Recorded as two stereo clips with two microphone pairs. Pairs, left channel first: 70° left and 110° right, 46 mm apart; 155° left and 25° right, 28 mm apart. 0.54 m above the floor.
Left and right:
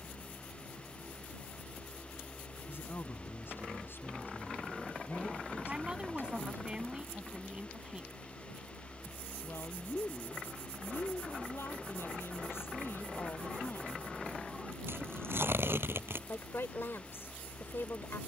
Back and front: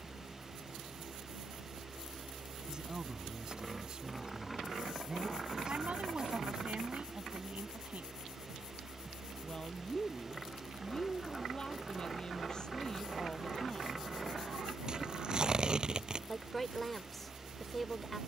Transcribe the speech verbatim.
His elbow rested on the small room. My mother was from a family of the name of Hank. Well, you, you were laughing at me in your sleeve all the time. Like bright lamps, the fabled apple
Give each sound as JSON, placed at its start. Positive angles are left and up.
{"t": 2.7, "sound": "a man speaking", "azimuth_deg": 40}
{"t": 5.7, "sound": "a woman speaking", "azimuth_deg": -45}
{"t": 9.4, "sound": "a woman speaking", "azimuth_deg": 95}
{"t": 14.9, "sound": "tearing paper", "azimuth_deg": -80}
{"t": 16.3, "sound": "a woman speaking", "azimuth_deg": 75}